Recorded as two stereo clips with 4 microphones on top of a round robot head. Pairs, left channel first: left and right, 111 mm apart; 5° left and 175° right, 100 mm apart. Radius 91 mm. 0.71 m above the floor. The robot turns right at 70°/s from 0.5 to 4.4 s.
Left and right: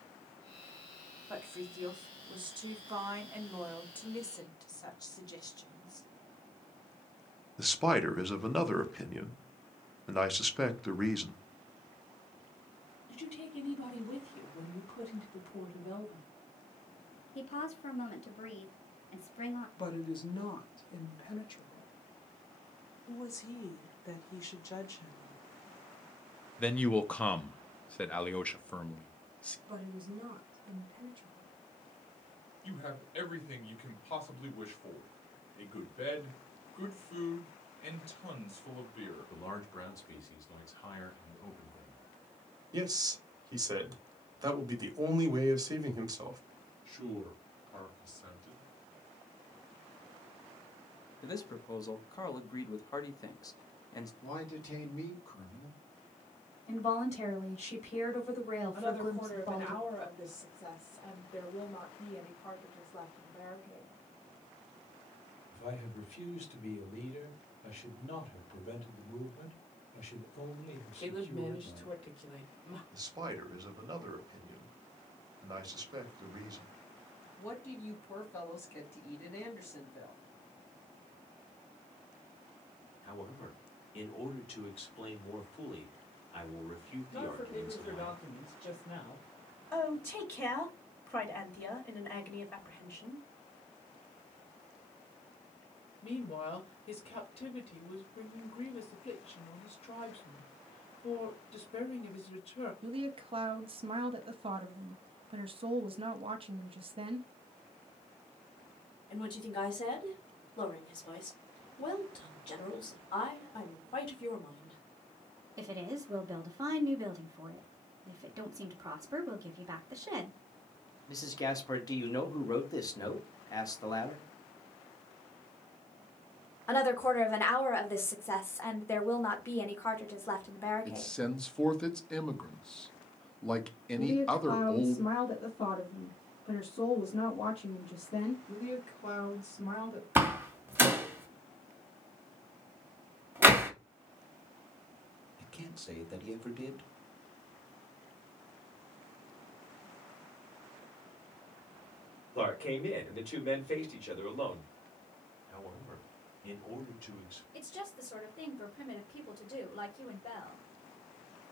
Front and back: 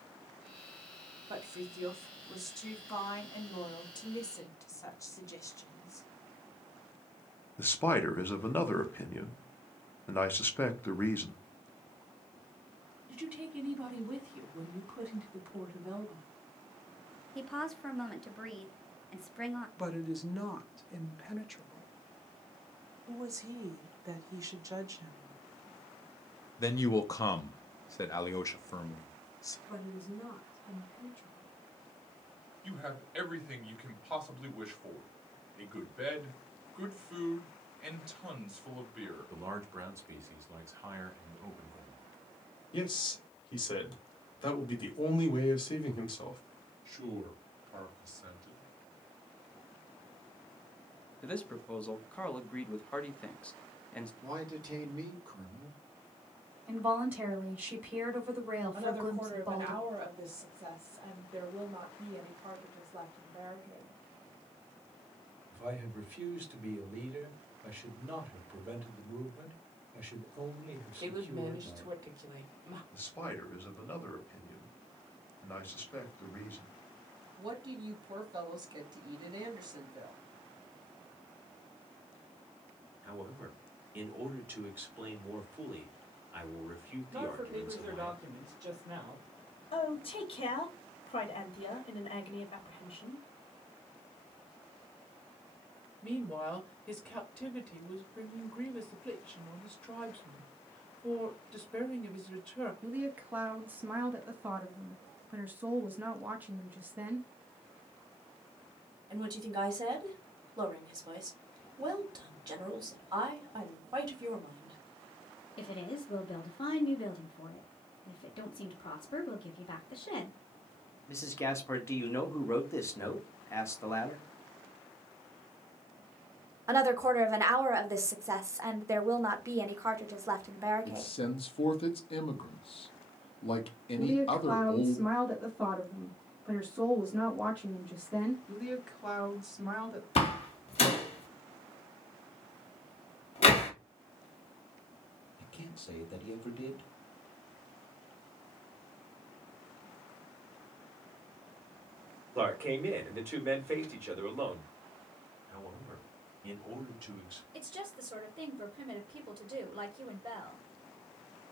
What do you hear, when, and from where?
1.3 s a woman speaking: 165° right, 1.1 m; by 6.1 s 50° left, 1.1 m
7.6 s a man speaking: 5° right, 0.8 m
13.1 s a woman speaking: 110° left, 2.5 m
17.4 s a woman speaking: 95° left, 1.1 m
19.8 s a woman speaking: 95° left, 1.0 m
23.1 s a woman speaking: 145° left, 1.1 m
26.6 s a man speaking: 20° left, 0.5 m
29.7 s a woman speaking: 65° right, 1.5 m
32.6 s a man speaking: 105° left, 2 m
39.3 s a man speaking: 140° left, 1.2 m
42.7 s a man speaking: 35° right, 1.3 m
46.9 s a man speaking: 135° left, 2.5 m
51.2 s a man speaking: 75° left, 0.8 m
54.2 s a man speaking: 145° left, 2.5 m
56.7 s a woman speaking: 115° left, 2.5 m
58.7 s a woman speaking: 145° left, 1.6 m
65.5 s a man speaking: 115° left, 2 m
71.0 s a woman speaking: 135° left, 1.7 m
72.9 s a man speaking: 55° right, 1.3 m
77.4 s a woman speaking: 155° left, 1.6 m
83.0 s a man speaking: 120° left, 2 m
87.1 s a man speaking: 135° left, 1.8 m
89.7 s a woman speaking: 10° left, 1.4 m
96.0 s a woman speaking: 90° left, 1.5 m
102.8 s a woman speaking: 105° right, 0.7 m
109.1 s a woman speaking: 140° left, 2 m
115.6 s a woman speaking: 30° right, 1.0 m
121.1 s a man speaking: 55° left, 1.2 m
126.7 s a woman speaking: 145° left, 0.9 m
130.8 s a man speaking: 5° left, 0.9 m
134.0 s a woman speaking: 115° left, 1.7 m
138.5 s a woman speaking: 100° left, 1.8 m
140.2 s a door slam: 15° right, 1.4 m
145.4 s a man speaking: straight ahead, 1.6 m
152.3 s a man speaking: 120° left, 2 m
155.5 s a man speaking: 145° left, 2 m
157.5 s a woman speaking: 150° left, 2.5 m